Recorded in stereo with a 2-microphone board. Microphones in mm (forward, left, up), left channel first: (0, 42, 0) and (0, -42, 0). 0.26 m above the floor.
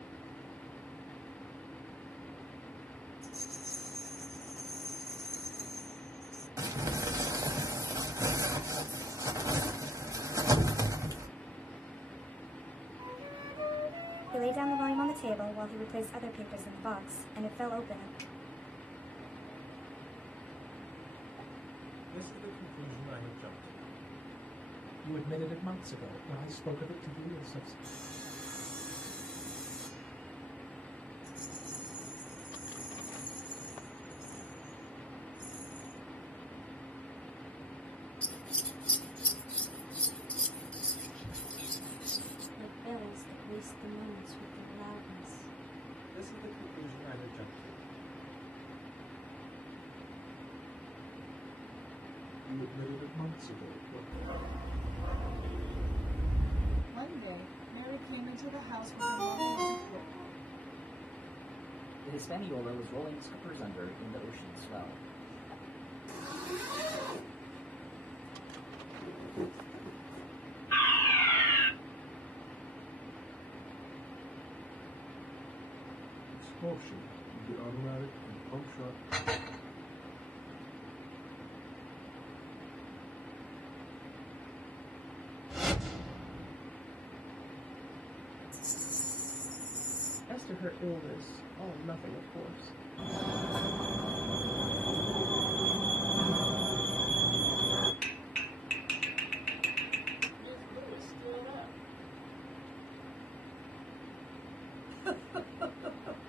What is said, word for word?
He laid down the volume on the table while he replaced other papers in the box, and it fell open. This is the conclusion I have jumped to. You admitted it months ago when I spoke of it to you as substance. You admitted it months ago. One day, Mary came into the house with a long whip. The Hispaniola was rolling scuppers under in the ocean swell. Expulsion. You get automatic and pump shot. As to her illness, oh, nothing, of course. Miss Lewis still up.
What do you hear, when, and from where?
3.2 s a rattle: 45° left (ahead or behind), 1.4 m
6.6 s crumpling: 35° right (ahead or behind), 1.1 m
13.0 s a flute: 55° right (ahead or behind), 1.1 m
14.3 s a woman speaking: 10° right (ahead or behind), 0.9 m
18.2 s a finger snap: 35° left (ahead or behind), 2.5 m
22.1 s a man speaking: 20° right (ahead or behind), 1.2 m
25.0 s a man speaking: 15° left (ahead or behind), 1.3 m
27.8 s sawing: 10° left (ahead or behind), 1.3 m
31.3 s a rattle: 55° right (ahead or behind), 1.1 m
38.2 s scissors: 15° left (ahead or behind), 0.6 m
42.6 s a woman speaking: centre (ahead or behind), 2 m
46.1 s a man speaking: 10° left (ahead or behind), 1.5 m
52.5 s a man speaking: 50° left (ahead or behind), 2.5 m
54.1 s a dog barking: 60° right (ahead or behind), 1.3 m
56.9 s a woman speaking: 45° right (ahead or behind), 1.8 m
59.0 s a ringtone: 10° left (ahead or behind), 0.9 m
62.0 s a man speaking: 20° left (ahead or behind), 1.4 m
66.1 s a zipper: 15° right (ahead or behind), 2 m
70.7 s a fire alarm: 25° left (ahead or behind), 2.5 m
76.3 s a man speaking: 25° left (ahead or behind), 1.3 m
79.1 s dishes clattering: 5° left (ahead or behind), 1.3 m
85.5 s a whoosh: centre (ahead or behind), 1.2 m
88.5 s a rattle: 60° left (ahead or behind), 3 m
90.3 s a woman speaking: 20° left (ahead or behind), 1.0 m
93.0 s a fire alarm: 10° left (ahead or behind), 2.5 m
98.0 s a clap: 5° left (ahead or behind), 2 m
100.4 s a woman speaking: 50° right (ahead or behind), 1.9 m
104.9 s laughter: 20° right (ahead or behind), 1.3 m